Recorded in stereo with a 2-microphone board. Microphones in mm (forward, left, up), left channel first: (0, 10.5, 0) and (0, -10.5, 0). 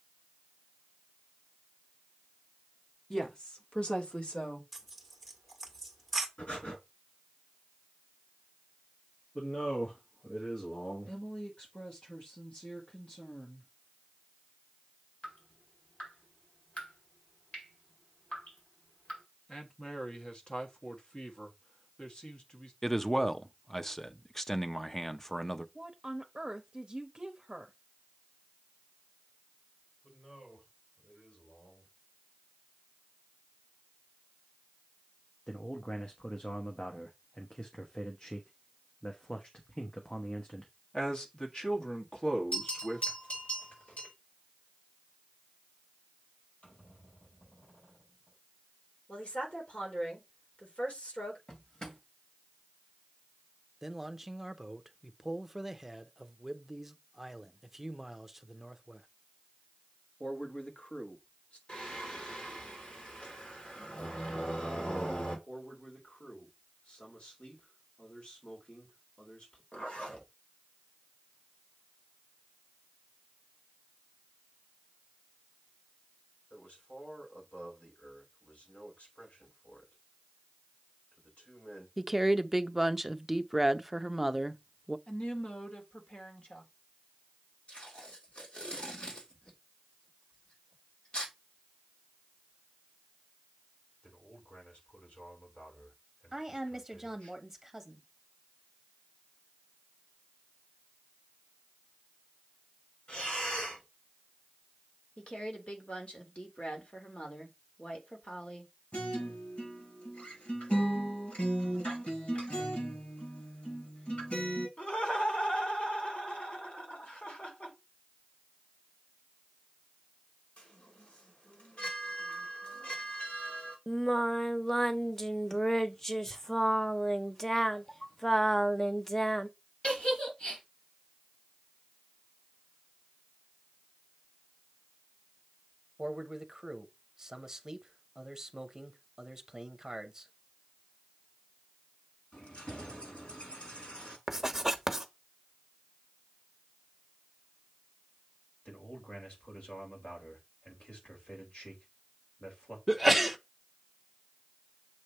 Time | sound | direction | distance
3.1 | a woman speaking | 30° left (ahead or behind) | 1.4 m
4.7 | tearing paper | 15° left (ahead or behind) | 1.9 m
6.4 | breathing | 80° left | 4.5 m
9.3 | a man speaking | 65° left (ahead or behind) | 1.9 m
11.1 | a woman speaking | 60° left (ahead or behind) | 1.5 m
15.2 | dripping | 90° left | 3.5 m
19.5 | a man speaking | 50° left (ahead or behind) | 1.6 m
22.8 | a man speaking | 20° left (ahead or behind) | 0.7 m
25.8 | a woman speaking | 20° right (ahead or behind) | 0.9 m
30.0 | a man speaking | 80° left | 6.5 m
35.5 | a man speaking | 50° left (ahead or behind) | 0.8 m
40.9 | a man speaking | 40° left (ahead or behind) | 1.9 m
42.5 | a bell | 80° left | 4.5 m
46.6 | a squeak | 80° left | 6.5 m
49.1 | a woman speaking | 80° left | 4 m
51.5 | a drawer | 50° left (ahead or behind) | 1.9 m
53.8 | a man speaking | 10° right (ahead or behind) | 0.7 m
60.2 | a man speaking | 70° left (ahead or behind) | 1.4 m
61.7 | singing | 60° left (ahead or behind) | 3 m
65.5 | a man speaking | 60° left (ahead or behind) | 3 m
69.7 | a zipper | 80° left | 4.5 m
76.5 | a man speaking | 80° left | 6 m
82.0 | a woman speaking | 5° right (ahead or behind) | 0.6 m
85.1 | a woman speaking | 60° left (ahead or behind) | 1.8 m
87.7 | tape being pulled | 65° left (ahead or behind) | 3.5 m
94.0 | a man speaking | 80° left | 6.5 m
96.3 | a woman speaking | 5° right (ahead or behind) | 1.7 m
103.1 | breathing | 80° left | 5.5 m
105.2 | a woman speaking | 70° left (ahead or behind) | 2 m
108.9 | a guitar | 80° left | 6 m
114.8 | laughter | 70° left (ahead or behind) | 2.5 m
120.6 | a chime | 80° left | 2 m
123.9 | singing | 20° left (ahead or behind) | 0.6 m
129.8 | a giggle | 65° left (ahead or behind) | 4 m
136.0 | a man speaking | 20° right (ahead or behind) | 0.9 m
142.3 | keys jangling | 75° left (ahead or behind) | 6.5 m
144.3 | writing | 15° right (ahead or behind) | 0.9 m
148.7 | a man speaking | 75° left (ahead or behind) | 3.5 m
152.9 | a sneeze | centre (ahead or behind) | 0.7 m